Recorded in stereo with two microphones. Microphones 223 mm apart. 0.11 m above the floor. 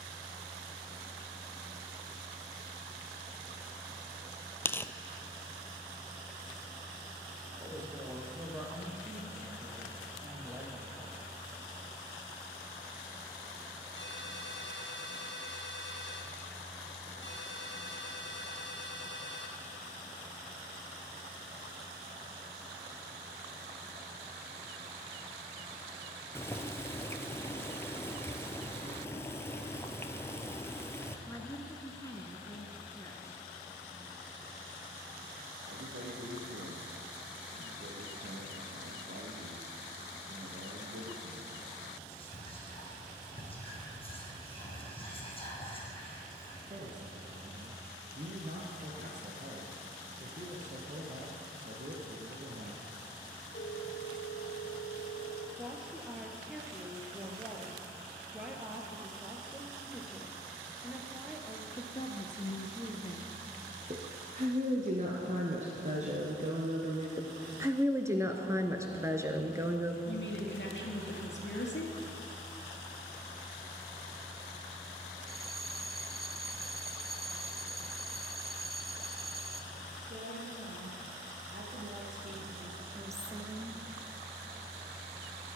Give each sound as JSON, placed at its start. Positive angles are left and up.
{"t": 4.7, "sound": "tearing paper", "side_deg": 10, "distance_m": 0.6}
{"t": 7.6, "sound": "a man speaking", "side_deg": -10, "distance_m": 3.5}
{"t": 14.0, "sound": "a ringtone", "side_deg": 60, "distance_m": 1.6}
{"t": 26.4, "sound": "boiling", "side_deg": 10, "distance_m": 1.0}
{"t": 31.3, "sound": "a woman speaking", "side_deg": 15, "distance_m": 1.3}
{"t": 35.7, "sound": "a man speaking", "side_deg": -60, "distance_m": 2.5}
{"t": 42.0, "sound": "whispering", "side_deg": 25, "distance_m": 4.5}
{"t": 46.7, "sound": "a man speaking", "side_deg": -35, "distance_m": 2.0}
{"t": 53.5, "sound": "a phone ringing", "side_deg": 50, "distance_m": 2.5}
{"t": 55.6, "sound": "a woman speaking", "side_deg": -5, "distance_m": 1.8}
{"t": 61.8, "sound": "a woman speaking", "side_deg": 20, "distance_m": 1.6}
{"t": 63.9, "sound": "a woman speaking", "side_deg": -35, "distance_m": 1.8}
{"t": 67.2, "sound": "a woman speaking", "side_deg": -15, "distance_m": 1.3}
{"t": 70.1, "sound": "a woman speaking", "side_deg": 55, "distance_m": 2.5}
{"t": 75.3, "sound": "a bell", "side_deg": -40, "distance_m": 0.7}
{"t": 80.0, "sound": "a woman speaking", "side_deg": -35, "distance_m": 3.5}
{"t": 82.9, "sound": "a woman speaking", "side_deg": -15, "distance_m": 1.5}